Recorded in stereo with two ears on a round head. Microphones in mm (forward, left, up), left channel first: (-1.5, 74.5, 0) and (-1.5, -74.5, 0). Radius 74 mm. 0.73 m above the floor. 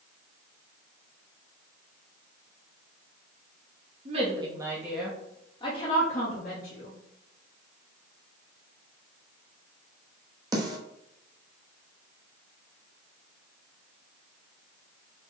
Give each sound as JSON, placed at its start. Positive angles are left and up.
{"t": 4.0, "sound": "a woman speaking", "side_deg": -40, "distance_m": 1.0}
{"t": 10.5, "sound": "a snare drum", "side_deg": -20, "distance_m": 0.9}